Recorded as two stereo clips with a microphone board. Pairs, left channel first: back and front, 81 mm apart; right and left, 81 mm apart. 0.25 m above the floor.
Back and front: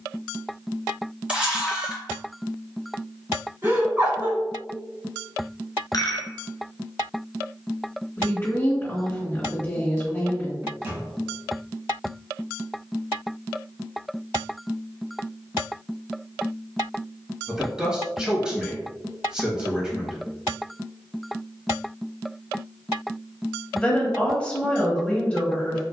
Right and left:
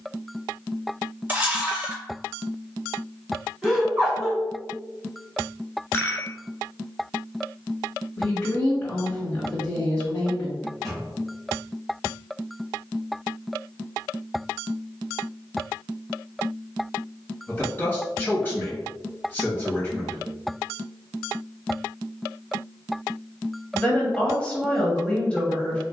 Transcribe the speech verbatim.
We dreamed often of the days when But the dust chokes me, said Sir Richmond. Then an odd smile gleamed over her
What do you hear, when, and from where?
1.3 s a camera shutter: 55° left, 1.4 m
3.6 s laughter: straight ahead, 1.7 m
5.9 s a rattle: 150° right, 0.6 m
8.2 s a woman speaking: 150° right, 1.4 m
10.6 s a microwave: 10° right, 1.5 m
17.5 s a man speaking: 65° right, 1.1 m
23.7 s a woman speaking: 130° right, 0.9 m